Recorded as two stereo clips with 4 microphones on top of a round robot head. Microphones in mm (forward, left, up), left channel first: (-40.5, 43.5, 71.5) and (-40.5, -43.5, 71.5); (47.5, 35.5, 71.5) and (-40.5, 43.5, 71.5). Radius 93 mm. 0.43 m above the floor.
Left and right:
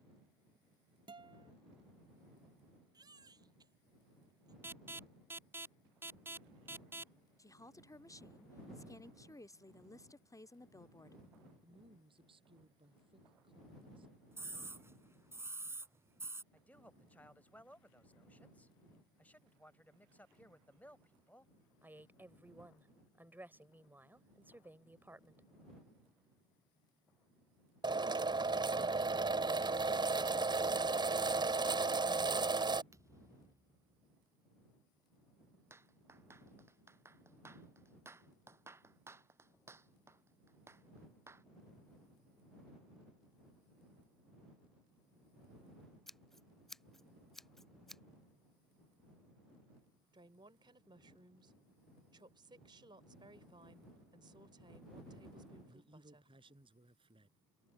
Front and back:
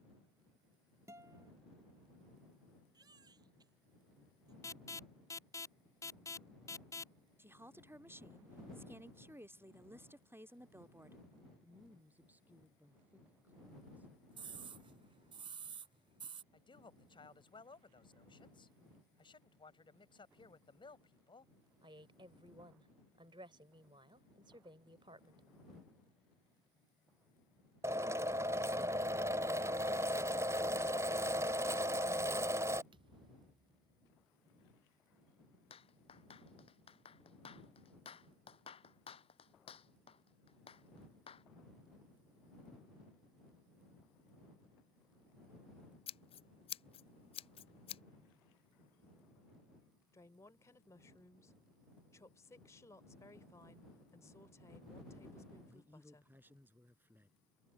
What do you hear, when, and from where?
1.1 s a guitar: 120° right
2.9 s a baby crying: 135° right
4.6 s an alarm: 35° right
7.4 s a woman speaking: 125° left
11.6 s a woman speaking: 110° right
14.3 s a scream: 150° right
16.5 s a man speaking: 15° left
21.8 s a woman speaking: 155° right
27.8 s a drill: 125° right
32.9 s a thud: 145° right
35.7 s a clap: 25° right
46.1 s scissors: 5° left
50.1 s a woman speaking: 60° right
55.7 s a man speaking: 115° right